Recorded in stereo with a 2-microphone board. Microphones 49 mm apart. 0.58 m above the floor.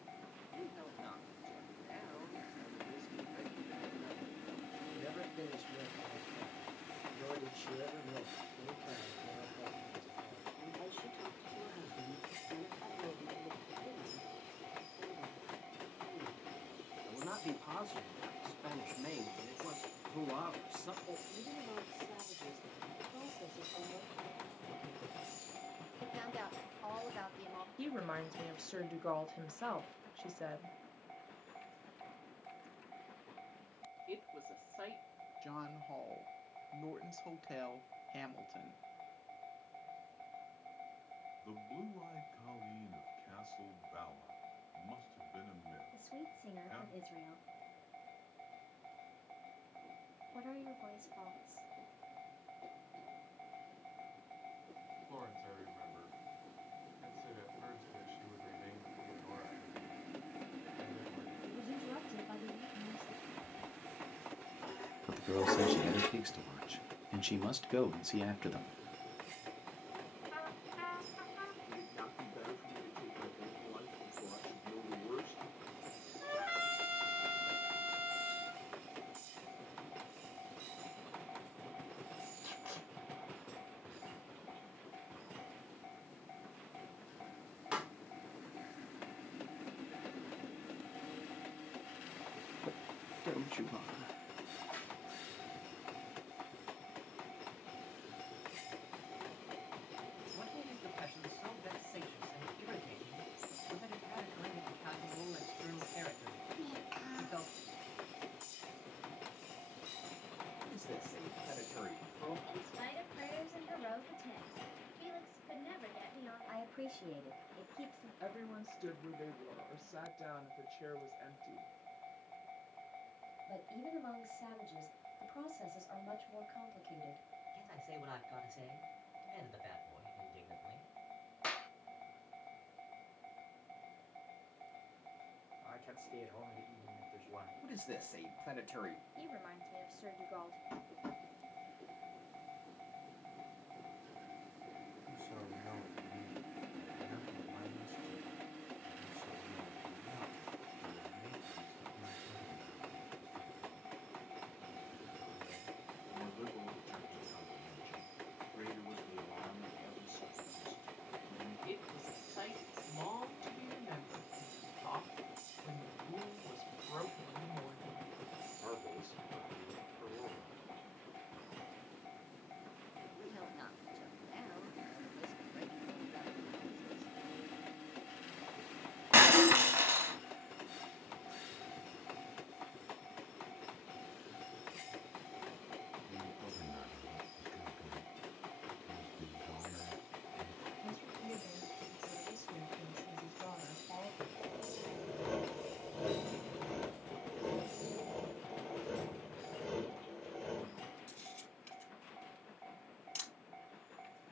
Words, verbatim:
You don't knock the joint down. Never finished milk on a cow, nor did she ever milk any cow or a farm. And as she talked to her husband, Anna Pavlovna looked at him and wondered. It will not be possible that the Spanish maid, it was Joao or something. Even among savages, the process is remarkable. He found out all about the Amalfi. He reminds me of Sir Dugald himself, she said. It was a sight. John Hall, Norton's Hotel, Hamilton. The blue-eyed Colleen of Castle Bala must have been a myth. The sweet singer yeah. from Israel. What are your voice faults? Florence, I remember, had said at first that she would remain with Leonora. It was interrupted by the weak music. But the girl said she had her pigs to watch, and she must go and see after them. Would it not be better for me to take my own life before I should know the worst? Don't you, Mama? What made his depression so vexatious and irritating was that it had a kind of casual, external character. He felt... What is this, a predatory pro... In spite of prayers and heroic attempts, Felix could never get beyond... I appreciate it. It keeps... Everyone stood where they were or sat down if a chair was empty. But even among savages, the processes are much more complicated. Can't I say what I've got to say? Demanded the fat boy indignantly. I can't stay at home in the evening if there's one. What is this, a predatory... He reminds me of Sir Dugald. Whoso knoweth me hath nothing by mischief, and whoso knoweth me not is a maintenance of his governor. Gone mad. The more liberal the terms of comprehension, the greater was the alarm of every suffragist. Who... It was a sight long to be remembered, Anne thought, when the boom was broken in the morning. Marvels of the Aurora. We don't knock each other down and run the risk of breaking one another's noses. The other matter that struck him was the dire inf- Mister Three advanced to the foot of the staircase as his daughter halted.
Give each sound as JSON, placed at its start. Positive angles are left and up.
{"t": 0.5, "sound": "a woman speaking", "side_deg": 10, "distance_m": 0.9}
{"t": 4.9, "sound": "a man speaking", "side_deg": 0, "distance_m": 1.3}
{"t": 10.6, "sound": "a woman speaking", "side_deg": 45, "distance_m": 1.2}
{"t": 17.1, "sound": "a man speaking", "side_deg": -15, "distance_m": 1.0}
{"t": 21.0, "sound": "a woman speaking", "side_deg": 10, "distance_m": 1.1}
{"t": 26.0, "sound": "a woman speaking", "side_deg": -15, "distance_m": 1.0}
{"t": 27.8, "sound": "a woman speaking", "side_deg": -15, "distance_m": 0.7}
{"t": 34.1, "sound": "a woman speaking", "side_deg": -35, "distance_m": 1.1}
{"t": 35.4, "sound": "a woman speaking", "side_deg": 10, "distance_m": 0.8}
{"t": 41.4, "sound": "a man speaking", "side_deg": 20, "distance_m": 1.3}
{"t": 45.9, "sound": "a woman speaking", "side_deg": 35, "distance_m": 1.2}
{"t": 50.3, "sound": "a woman speaking", "side_deg": -25, "distance_m": 0.9}
{"t": 55.1, "sound": "a man speaking", "side_deg": -30, "distance_m": 3.5}
{"t": 61.4, "sound": "a woman speaking", "side_deg": -25, "distance_m": 0.7}
{"t": 63.4, "sound": "a toilet flushing", "side_deg": 65, "distance_m": 1.4}
{"t": 65.1, "sound": "a man speaking", "side_deg": -10, "distance_m": 0.7}
{"t": 70.3, "sound": "a trumpet", "side_deg": 20, "distance_m": 1.6}
{"t": 71.7, "sound": "a man speaking", "side_deg": 45, "distance_m": 1.2}
{"t": 76.2, "sound": "a trumpet", "side_deg": -30, "distance_m": 1.5}
{"t": 82.4, "sound": "tape being pulled", "side_deg": -30, "distance_m": 3.0}
{"t": 87.7, "sound": "a pop", "side_deg": -20, "distance_m": 0.8}
{"t": 92.7, "sound": "a man speaking", "side_deg": 20, "distance_m": 0.8}
{"t": 94.5, "sound": "a crack", "side_deg": 35, "distance_m": 1.1}
{"t": 100.3, "sound": "a man speaking", "side_deg": 35, "distance_m": 1.6}
{"t": 106.5, "sound": "a child speaking", "side_deg": 5, "distance_m": 0.7}
{"t": 110.6, "sound": "a man speaking", "side_deg": 40, "distance_m": 1.9}
{"t": 112.5, "sound": "a woman speaking", "side_deg": 55, "distance_m": 2.5}
{"t": 116.5, "sound": "a woman speaking", "side_deg": -20, "distance_m": 1.0}
{"t": 118.2, "sound": "a woman speaking", "side_deg": -5, "distance_m": 0.9}
{"t": 123.5, "sound": "a woman speaking", "side_deg": 50, "distance_m": 3.0}
{"t": 127.5, "sound": "a man speaking", "side_deg": -20, "distance_m": 3.5}
{"t": 131.4, "sound": "a clap", "side_deg": 25, "distance_m": 0.8}
{"t": 135.6, "sound": "a man speaking", "side_deg": 35, "distance_m": 1.8}
{"t": 137.6, "sound": "a man speaking", "side_deg": 35, "distance_m": 1.3}
{"t": 139.2, "sound": "a woman speaking", "side_deg": -15, "distance_m": 0.7}
{"t": 140.7, "sound": "tapping", "side_deg": 40, "distance_m": 2.5}
{"t": 145.1, "sound": "a man speaking", "side_deg": -50, "distance_m": 1.1}
{"t": 151.9, "sound": "a man speaking", "side_deg": 45, "distance_m": 1.9}
{"t": 156.1, "sound": "a man speaking", "side_deg": 50, "distance_m": 1.7}
{"t": 161.7, "sound": "a woman speaking", "side_deg": 50, "distance_m": 3.5}
{"t": 168.6, "sound": "a man speaking", "side_deg": -35, "distance_m": 1.6}
{"t": 173.2, "sound": "a woman speaking", "side_deg": 5, "distance_m": 0.7}
{"t": 179.1, "sound": "breaking glass", "side_deg": -55, "distance_m": 0.8}
{"t": 186.1, "sound": "a man speaking", "side_deg": -25, "distance_m": 3.0}
{"t": 190.8, "sound": "a woman speaking", "side_deg": 65, "distance_m": 1.7}
{"t": 194.2, "sound": "sawing", "side_deg": 5, "distance_m": 1.1}
{"t": 201.1, "sound": "a camera shutter", "side_deg": 35, "distance_m": 2.5}